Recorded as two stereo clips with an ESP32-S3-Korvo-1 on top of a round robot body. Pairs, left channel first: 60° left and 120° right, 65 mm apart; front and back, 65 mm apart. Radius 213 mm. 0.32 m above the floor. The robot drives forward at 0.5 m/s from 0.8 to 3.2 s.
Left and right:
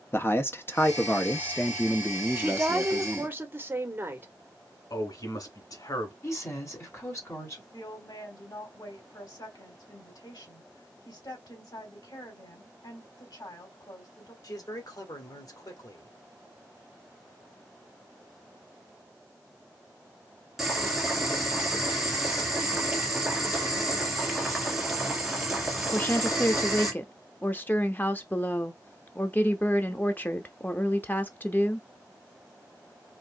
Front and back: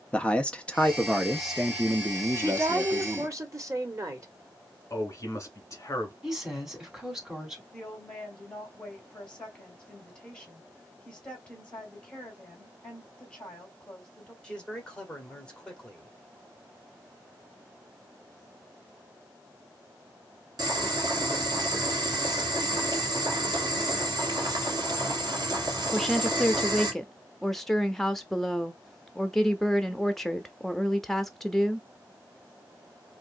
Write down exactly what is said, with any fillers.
The highest type of artist and human beings she thus died represented. In the course of the same night. Oh, he must be terrible. He says if Coast Guards... The old man did not wait for a second invitation. He stepped inside the caravan, and the child closed the door. She is very clever and learns quickly. Or Chanticleer to wake it, or stirring house below, or giddy bird in orchard, or early task to do?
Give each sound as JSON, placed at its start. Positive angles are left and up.
{"t": 0.1, "sound": "a man speaking", "azimuth_deg": 60, "distance_m": 1.1}
{"t": 2.4, "sound": "a woman speaking", "azimuth_deg": -165, "distance_m": 1.7}
{"t": 4.9, "sound": "a man speaking", "azimuth_deg": 40, "distance_m": 2.5}
{"t": 6.2, "sound": "a woman speaking", "azimuth_deg": 95, "distance_m": 2.5}
{"t": 7.7, "sound": "a woman speaking", "azimuth_deg": 80, "distance_m": 3.0}
{"t": 14.4, "sound": "a man speaking", "azimuth_deg": 75, "distance_m": 1.9}
{"t": 20.6, "sound": "boiling", "azimuth_deg": 155, "distance_m": 1.6}
{"t": 25.9, "sound": "a woman speaking", "azimuth_deg": 85, "distance_m": 0.9}